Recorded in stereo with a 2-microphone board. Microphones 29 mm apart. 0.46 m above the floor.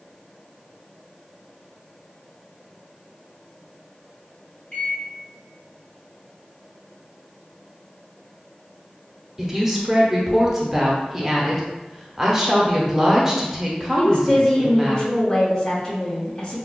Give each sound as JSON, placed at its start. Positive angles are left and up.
{"t": 4.7, "sound": "a microwave", "side_deg": 35, "distance_m": 1.3}
{"t": 9.4, "sound": "a woman speaking", "side_deg": -15, "distance_m": 0.9}
{"t": 14.0, "sound": "a woman speaking", "side_deg": 25, "distance_m": 1.1}